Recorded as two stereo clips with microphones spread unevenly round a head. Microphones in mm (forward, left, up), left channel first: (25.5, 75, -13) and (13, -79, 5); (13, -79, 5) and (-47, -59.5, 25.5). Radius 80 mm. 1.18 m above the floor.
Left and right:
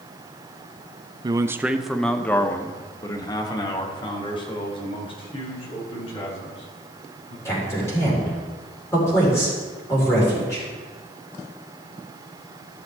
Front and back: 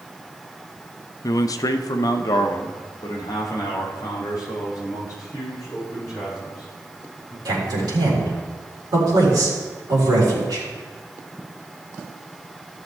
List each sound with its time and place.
1.2 s a man speaking: 30° right, 0.6 m; by 7.3 s 35° left, 3.5 m
7.5 s a man speaking: 160° left, 3.5 m